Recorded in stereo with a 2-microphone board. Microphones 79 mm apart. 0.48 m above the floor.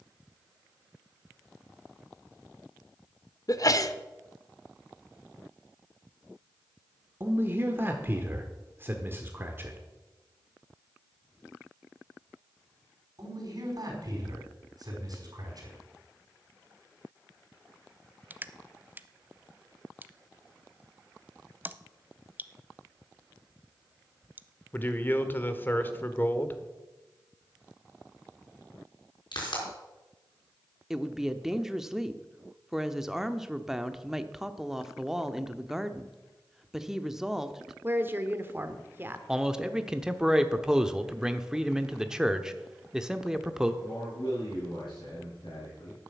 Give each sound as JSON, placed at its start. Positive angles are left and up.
{"t": 3.5, "sound": "a sneeze", "side_deg": 45, "distance_m": 1.0}
{"t": 7.2, "sound": "a man speaking", "side_deg": -30, "distance_m": 1.2}
{"t": 13.2, "sound": "a man speaking", "side_deg": -55, "distance_m": 4.5}
{"t": 18.3, "sound": "crushing", "side_deg": -25, "distance_m": 0.6}
{"t": 24.7, "sound": "a man speaking", "side_deg": 25, "distance_m": 1.2}
{"t": 29.3, "sound": "a pop", "side_deg": 75, "distance_m": 5.5}
{"t": 30.9, "sound": "a woman speaking", "side_deg": -5, "distance_m": 0.7}
{"t": 37.8, "sound": "a woman speaking", "side_deg": -30, "distance_m": 1.1}
{"t": 39.3, "sound": "a man speaking", "side_deg": -10, "distance_m": 0.8}
{"t": 43.8, "sound": "a man speaking", "side_deg": 70, "distance_m": 5.5}